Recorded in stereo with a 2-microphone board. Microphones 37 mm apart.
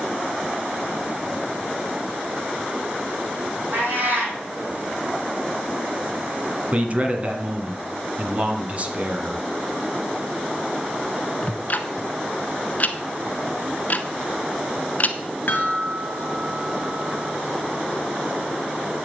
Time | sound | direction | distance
3.7 | a cat meowing | 65° right (ahead or behind) | 5 m
6.7 | a man speaking | 35° right (ahead or behind) | 1.5 m
11.4 | ticking | 45° left (ahead or behind) | 0.9 m
15.5 | a chime | 55° left (ahead or behind) | 2.5 m